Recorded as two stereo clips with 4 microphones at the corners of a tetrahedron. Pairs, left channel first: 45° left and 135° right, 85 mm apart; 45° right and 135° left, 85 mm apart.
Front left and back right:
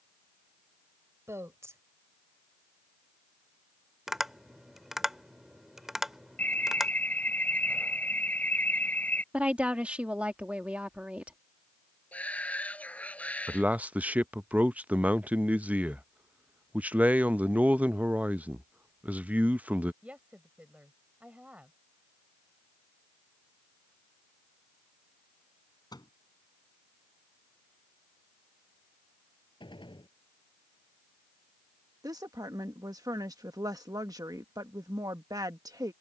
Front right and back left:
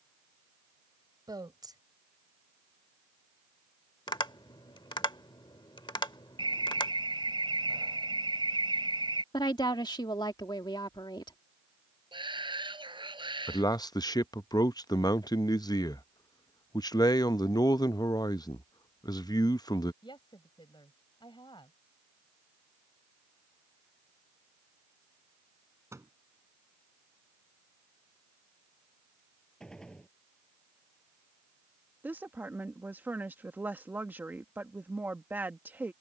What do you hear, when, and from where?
1.3 s a woman speaking: 170° left
4.1 s tapping: 50° right
6.4 s an alarm: 115° left
9.3 s a woman speaking: 60° right
12.1 s a shout: 120° left
13.5 s a man speaking: 65° right
20.0 s a woman speaking: 60° right
25.9 s a microwave: 80° left
29.6 s a gunshot: 35° left
32.0 s a woman speaking: 165° right